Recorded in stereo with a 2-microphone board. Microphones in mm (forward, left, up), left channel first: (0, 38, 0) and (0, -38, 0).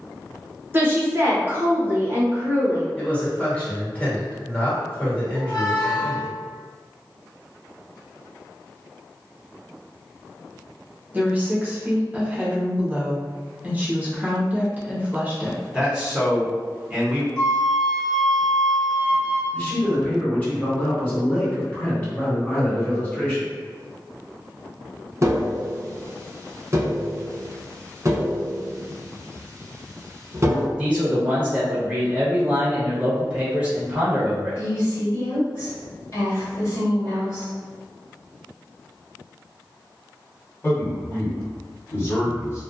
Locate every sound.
0.7 s a woman speaking: 25° right (ahead or behind), 0.8 m
3.0 s a man speaking: 15° left (ahead or behind), 1.2 m
5.3 s a squeak: 70° left (ahead or behind), 0.6 m
11.1 s a woman speaking: 20° right (ahead or behind), 0.7 m
15.7 s a man speaking: 10° right (ahead or behind), 0.9 m
17.4 s a flute: 5° left (ahead or behind), 1.1 m
19.5 s a man speaking: 20° left (ahead or behind), 1.4 m
25.2 s tapping: 40° right (ahead or behind), 0.5 m
30.8 s a man speaking: 15° right (ahead or behind), 1.1 m
34.5 s a woman speaking: 40° left (ahead or behind), 1.5 m
40.6 s a man speaking: 30° left (ahead or behind), 1.5 m